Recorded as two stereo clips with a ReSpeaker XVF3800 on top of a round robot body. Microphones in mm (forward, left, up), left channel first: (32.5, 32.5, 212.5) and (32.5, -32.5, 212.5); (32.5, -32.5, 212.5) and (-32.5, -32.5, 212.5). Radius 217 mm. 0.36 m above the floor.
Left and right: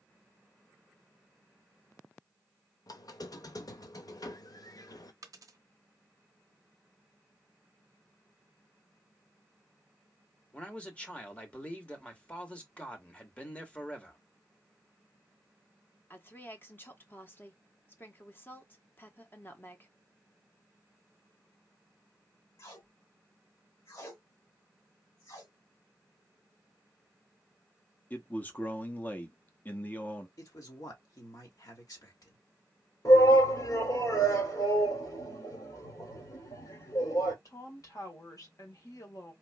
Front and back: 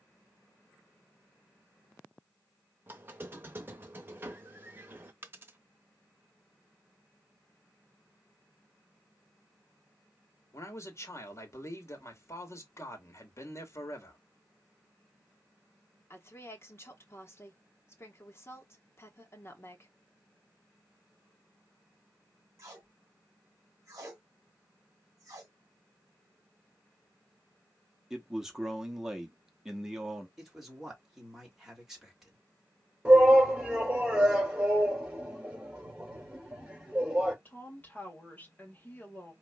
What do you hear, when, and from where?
2.9 s a squeak: 120° left, 0.6 m
5.2 s a dropped coin: 120° right, 0.6 m
10.5 s a man speaking: 25° left, 2 m
16.1 s a woman speaking: 40° left, 1.6 m
22.6 s tape being pulled: 135° left, 1.2 m
28.1 s a man speaking: 110° left, 1.3 m
30.4 s a man speaking: 95° left, 2.5 m
33.0 s a shout: 105° left, 2.5 m
37.5 s a woman speaking: 65° left, 2 m